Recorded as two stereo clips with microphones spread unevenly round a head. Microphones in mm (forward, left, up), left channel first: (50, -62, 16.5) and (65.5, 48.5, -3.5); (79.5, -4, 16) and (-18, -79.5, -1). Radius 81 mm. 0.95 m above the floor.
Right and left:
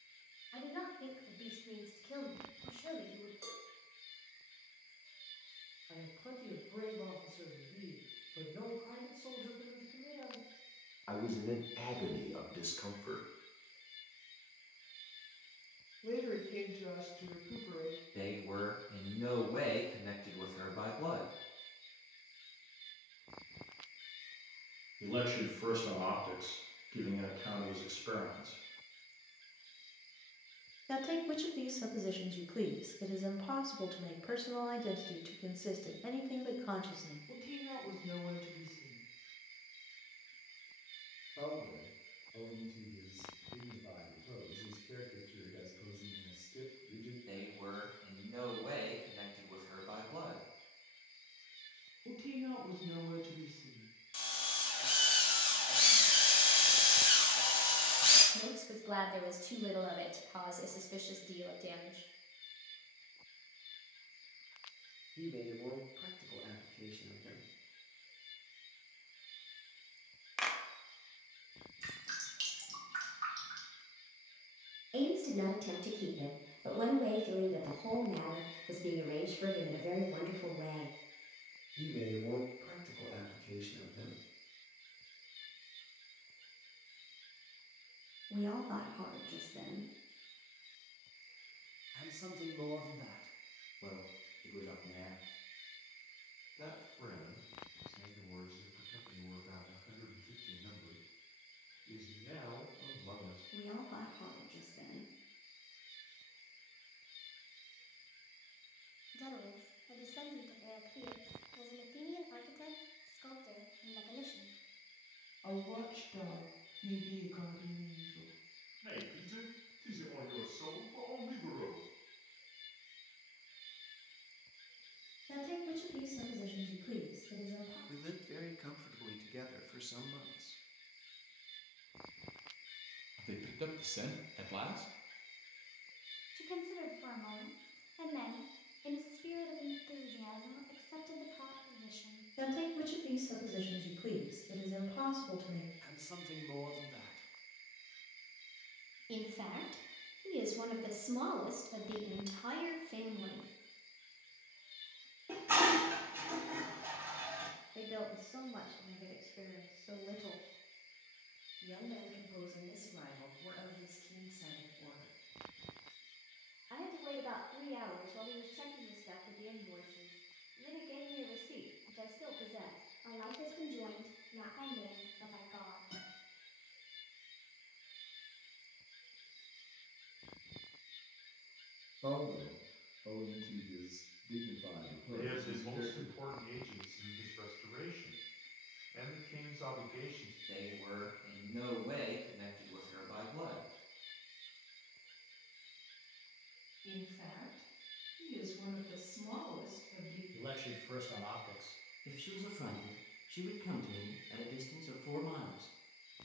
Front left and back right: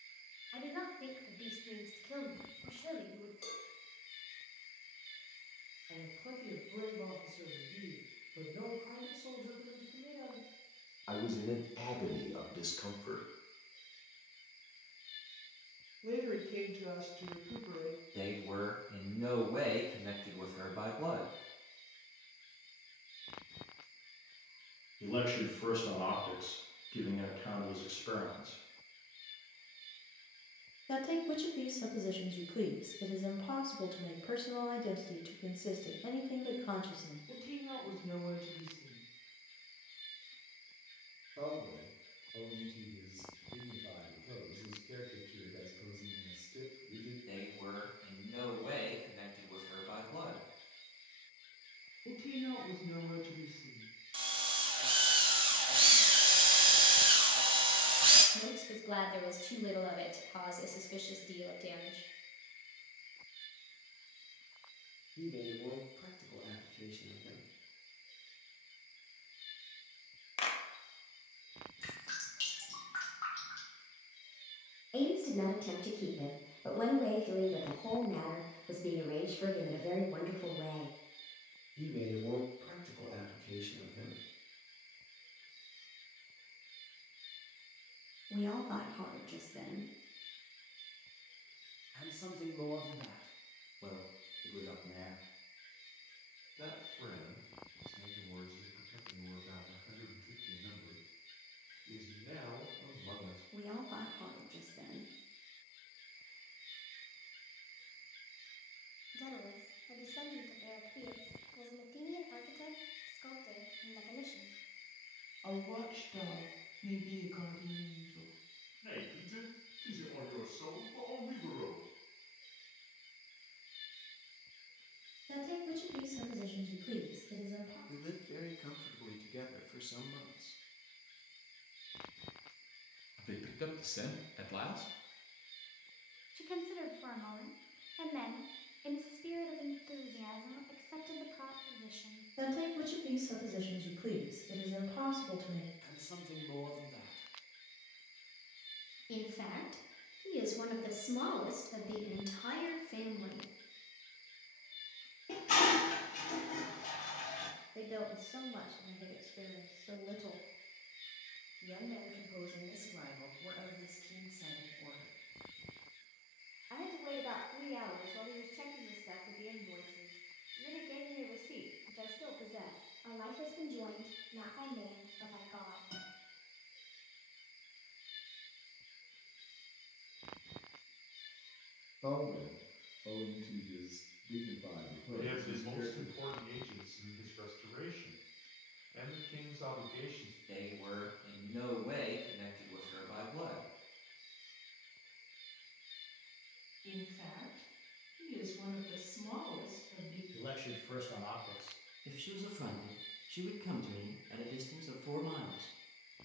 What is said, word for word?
I do not think that these dreams to kill me, for surely you would. I have plenty of brave officers indeed, but no private soldier beneath command. I was in an agony of discomfort. Later he came to us to recuperate. They were in no way connected with her by blood. He lectured first on optics, giving an account of his experiments. Now take which of these suppositions you please. It is impossible to make personal identity to consist in anything but consciousness. Well, T-Mount was nowhere to be seen. Probably, owing to his dignified repose, his character appeared as posing in a stiff, rigid... They were in no way connected with her by blood. Well, T-Mount was nowhere to be seen. Noakes was glad there was too little of it to cause a suspicious deal of damage. He made a more practical application of them. Ames did not attempt to keep it, but went away feeling that the whole matter was being arranged for him in a very wonderful way. He made a more practical application of them. We all thought hard just then. And something more than that. Well, it was up in the air. That friend, saying the words as if protecting were about one hundred fifty in number, is now among us. We all thought hard just then. Daedalus, a descendant of Heraclius, was an Athenian architect, sculptor, and mechanician. Our watchdog may be a guardian angel. Nay, Peter, 'tisn't on your soul, but on me the road. Now take which of these suppositions you please. It is impossible. We lived very comfortably together for some months. Have they picked up the scent at last? She considered for a moment, and then, in a spirit of enthusiasm, accepted the proposition. Now take which of these suppositions you please. It is impossible to make. And something more than that. In fact, he is one of the smallest of the entire family. They dealt with so much and they had experienced so little. The young men composing this arrival were of his keen-sighted order. I had to wait about three hours while he was checking the stuff with the invoices. Then he gave me a receipt, which I still possess. Our life has been joined, not by man, but by God. Probably, owing to his dignified repose. They have been most important agents in his restoration, and the king's obligations. They were in no way connected with her by blood. In fact, he is one of the smallest of the... He lectured first on optics. If she was affronted, she would come to him at a distance of four miles.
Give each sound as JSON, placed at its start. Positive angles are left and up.
{"t": 0.5, "sound": "a woman speaking", "azimuth_deg": -55, "distance_m": 1.8}
{"t": 3.4, "sound": "a cowbell", "azimuth_deg": 40, "distance_m": 1.0}
{"t": 5.9, "sound": "a man speaking", "azimuth_deg": 180, "distance_m": 1.0}
{"t": 11.1, "sound": "a man speaking", "azimuth_deg": -25, "distance_m": 1.1}
{"t": 16.0, "sound": "a woman speaking", "azimuth_deg": -140, "distance_m": 0.8}
{"t": 18.1, "sound": "a man speaking", "azimuth_deg": -85, "distance_m": 1.9}
{"t": 25.0, "sound": "a man speaking", "azimuth_deg": 105, "distance_m": 0.9}
{"t": 30.9, "sound": "a woman speaking", "azimuth_deg": -10, "distance_m": 0.8}
{"t": 37.3, "sound": "a woman speaking", "azimuth_deg": -115, "distance_m": 1.7}
{"t": 41.4, "sound": "a man speaking", "azimuth_deg": -160, "distance_m": 1.2}
{"t": 47.3, "sound": "a man speaking", "azimuth_deg": 55, "distance_m": 1.4}
{"t": 52.0, "sound": "a woman speaking", "azimuth_deg": 75, "distance_m": 1.0}
{"t": 54.1, "sound": "a drill", "azimuth_deg": -95, "distance_m": 0.5}
{"t": 58.3, "sound": "a woman speaking", "azimuth_deg": 45, "distance_m": 0.7}
{"t": 65.2, "sound": "a man speaking", "azimuth_deg": 20, "distance_m": 0.8}
{"t": 70.4, "sound": "a clap", "azimuth_deg": -10, "distance_m": 0.5}
{"t": 71.8, "sound": "dripping", "azimuth_deg": 115, "distance_m": 0.7}
{"t": 74.9, "sound": "a woman speaking", "azimuth_deg": 120, "distance_m": 0.8}
{"t": 81.8, "sound": "a man speaking", "azimuth_deg": -120, "distance_m": 1.8}
{"t": 88.3, "sound": "a woman speaking", "azimuth_deg": 135, "distance_m": 0.6}
{"t": 91.9, "sound": "a man speaking", "azimuth_deg": 125, "distance_m": 0.5}
{"t": 93.8, "sound": "a man speaking", "azimuth_deg": -70, "distance_m": 0.7}
{"t": 96.6, "sound": "a man speaking", "azimuth_deg": -140, "distance_m": 1.1}
{"t": 103.5, "sound": "a woman speaking", "azimuth_deg": -80, "distance_m": 0.6}
{"t": 109.1, "sound": "a woman speaking", "azimuth_deg": -30, "distance_m": 0.8}
{"t": 115.4, "sound": "a woman speaking", "azimuth_deg": -50, "distance_m": 2.0}
{"t": 118.8, "sound": "a man speaking", "azimuth_deg": 85, "distance_m": 1.3}
{"t": 125.3, "sound": "a woman speaking", "azimuth_deg": -145, "distance_m": 1.4}
{"t": 127.9, "sound": "a man speaking", "azimuth_deg": 5, "distance_m": 0.6}
{"t": 133.2, "sound": "a man speaking", "azimuth_deg": 55, "distance_m": 0.6}
{"t": 136.3, "sound": "a woman speaking", "azimuth_deg": -100, "distance_m": 0.5}
{"t": 142.4, "sound": "a woman speaking", "azimuth_deg": -90, "distance_m": 2.0}
{"t": 145.8, "sound": "a man speaking", "azimuth_deg": -5, "distance_m": 0.8}
{"t": 149.1, "sound": "a woman speaking", "azimuth_deg": 50, "distance_m": 0.8}
{"t": 155.3, "sound": "dishes clattering", "azimuth_deg": 15, "distance_m": 0.7}
{"t": 157.8, "sound": "a woman speaking", "azimuth_deg": 170, "distance_m": 0.8}
{"t": 161.6, "sound": "a woman speaking", "azimuth_deg": -100, "distance_m": 1.6}
{"t": 166.7, "sound": "a woman speaking", "azimuth_deg": 145, "distance_m": 0.6}
{"t": 173.0, "sound": "a woman speaking", "azimuth_deg": -90, "distance_m": 2.0}
{"t": 175.9, "sound": "a guitar", "azimuth_deg": -70, "distance_m": 1.6}
{"t": 182.0, "sound": "a man speaking", "azimuth_deg": 120, "distance_m": 0.9}
{"t": 185.1, "sound": "a man speaking", "azimuth_deg": 175, "distance_m": 1.1}
{"t": 190.5, "sound": "a man speaking", "azimuth_deg": 135, "distance_m": 1.0}
{"t": 196.8, "sound": "a woman speaking", "azimuth_deg": -45, "distance_m": 1.9}
{"t": 200.3, "sound": "a man speaking", "azimuth_deg": 105, "distance_m": 0.6}
{"t": 202.1, "sound": "a man speaking", "azimuth_deg": -135, "distance_m": 0.7}